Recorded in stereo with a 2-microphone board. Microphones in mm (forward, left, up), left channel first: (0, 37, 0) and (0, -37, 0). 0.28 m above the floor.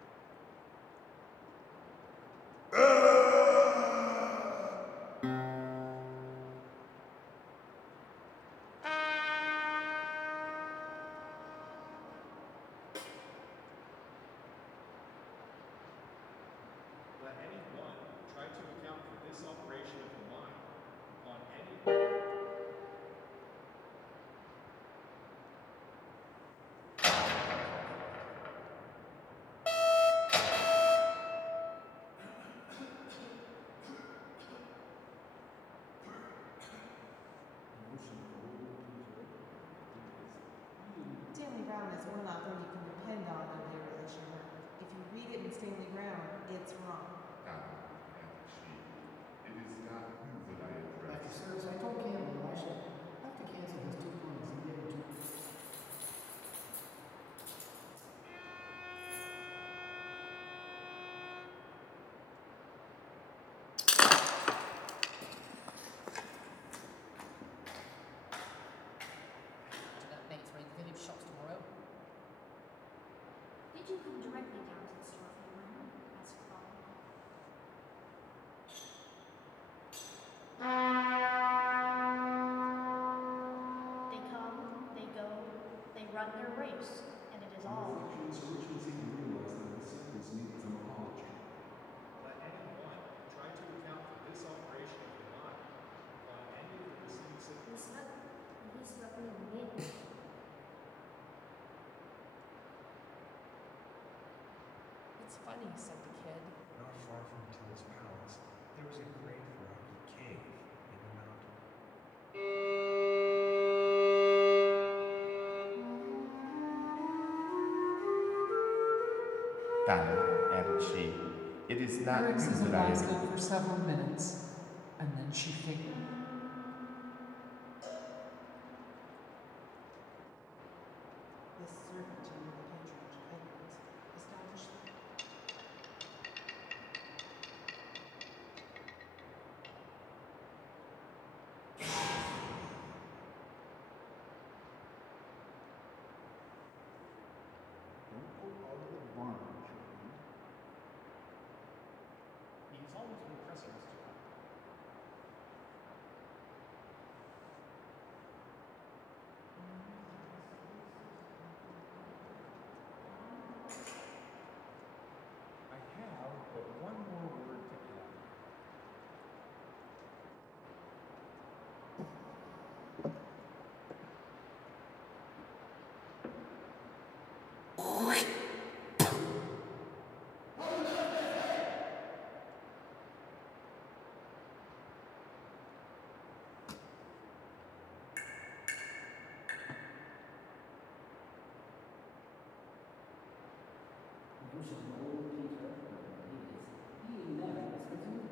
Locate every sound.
2.7 s a shout: 10° left (ahead or behind), 0.9 m; by 4.8 s 60° left (ahead or behind), 2.5 m
5.2 s a guitar: 20° right (ahead or behind), 0.7 m
8.8 s a trumpet: centre (ahead or behind), 0.5 m
12.9 s a snare drum: 65° right (ahead or behind), 1.8 m
17.2 s a man speaking: 15° right (ahead or behind), 3.5 m
21.9 s a piano: 65° left (ahead or behind), 1.5 m
27.0 s a door slam: 20° left (ahead or behind), 1.1 m
29.7 s an alarm: 20° left (ahead or behind), 1.5 m
32.2 s a cough: 40° left (ahead or behind), 3 m
37.7 s a man speaking: 65° left (ahead or behind), 3 m
41.3 s a woman speaking: 55° right (ahead or behind), 1.8 m
47.4 s a man speaking: 20° right (ahead or behind), 4.5 m
51.1 s a man speaking: 50° right (ahead or behind), 3 m
55.1 s keys jangling: 30° left (ahead or behind), 3 m
58.2 s a violin: 15° right (ahead or behind), 0.5 m
63.8 s breaking glass: 10° left (ahead or behind), 0.5 m
65.2 s footsteps: 65° right (ahead or behind), 0.6 m; by 69.9 s 20° left (ahead or behind), 4.5 m
70.0 s a man speaking: 5° right (ahead or behind), 1.1 m
73.7 s a woman speaking: 20° left (ahead or behind), 3 m
78.7 s cutlery clinking: 15° left (ahead or behind), 5 m
80.6 s a trumpet: 75° left (ahead or behind), 2.5 m
84.1 s a woman speaking: 15° left (ahead or behind), 1.6 m
87.7 s a man speaking: 10° left (ahead or behind), 2.5 m
92.2 s a man speaking: 55° right (ahead or behind), 2.5 m
97.7 s a woman speaking: 25° right (ahead or behind), 4 m
99.8 s a snare drum: 10° right (ahead or behind), 1.3 m
105.2 s a woman speaking: 5° right (ahead or behind), 0.9 m
106.8 s a man speaking: 20° left (ahead or behind), 1.5 m
112.3 s a violin: 20° right (ahead or behind), 2 m
115.8 s a flute: 35° left (ahead or behind), 2.5 m
119.9 s a man speaking: 30° right (ahead or behind), 1.0 m
122.1 s a woman speaking: 50° right (ahead or behind), 1.4 m
125.8 s a piano: 65° left (ahead or behind), 3 m
127.8 s a cowbell: 70° left (ahead or behind), 5 m
131.6 s a woman speaking: 55° left (ahead or behind), 2.5 m
134.9 s cutlery clinking: 15° left (ahead or behind), 0.8 m
141.8 s an explosion: centre (ahead or behind), 5 m
148.1 s a man speaking: 45° right (ahead or behind), 1.3 m
152.7 s a man speaking: 40° left (ahead or behind), 1.2 m
159.5 s a woman speaking: centre (ahead or behind), 5 m
163.7 s a camera shutter: 30° left (ahead or behind), 4 m
165.7 s a man speaking: 5° left (ahead or behind), 1.0 m
172.0 s footsteps: 65° right (ahead or behind), 0.8 m; by 178.3 s 5° left (ahead or behind), 3.5 m
177.8 s throat clearing: 5° right (ahead or behind), 0.7 m
180.6 s a shout: 65° left (ahead or behind), 5 m
186.7 s a pop: 50° left (ahead or behind), 0.6 m
188.2 s tapping: 65° left (ahead or behind), 2.5 m
189.7 s a cupboard door: 25° left (ahead or behind), 1.0 m
194.4 s a man speaking: 35° left (ahead or behind), 3 m